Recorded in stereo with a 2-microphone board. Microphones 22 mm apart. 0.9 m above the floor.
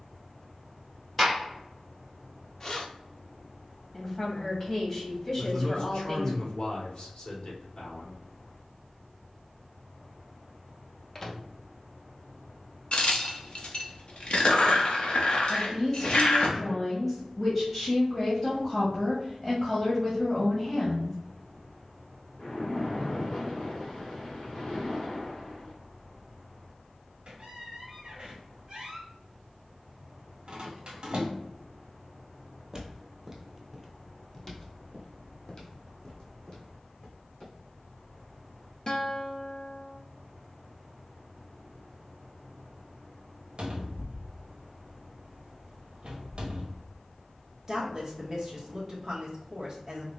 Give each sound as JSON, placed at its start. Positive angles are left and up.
{"t": 1.2, "sound": "a gunshot", "side_deg": 5, "distance_m": 1.6}
{"t": 2.6, "sound": "keys jangling", "side_deg": 30, "distance_m": 0.8}
{"t": 3.9, "sound": "a woman speaking", "side_deg": 25, "distance_m": 1.8}
{"t": 5.4, "sound": "a man speaking", "side_deg": 50, "distance_m": 1.8}
{"t": 11.2, "sound": "a microwave", "side_deg": 20, "distance_m": 0.6}
{"t": 12.9, "sound": "a crack", "side_deg": 60, "distance_m": 0.8}
{"t": 15.5, "sound": "a woman speaking", "side_deg": 15, "distance_m": 1.2}
{"t": 22.4, "sound": "a splash", "side_deg": 55, "distance_m": 1.7}
{"t": 27.3, "sound": "a squeak", "side_deg": -45, "distance_m": 1.4}
{"t": 32.7, "sound": "footsteps", "side_deg": -25, "distance_m": 1.0}
{"t": 38.9, "sound": "a guitar", "side_deg": 35, "distance_m": 0.7}
{"t": 43.6, "sound": "a cupboard door", "side_deg": -50, "distance_m": 0.9}
{"t": 47.7, "sound": "a woman speaking", "side_deg": -10, "distance_m": 0.9}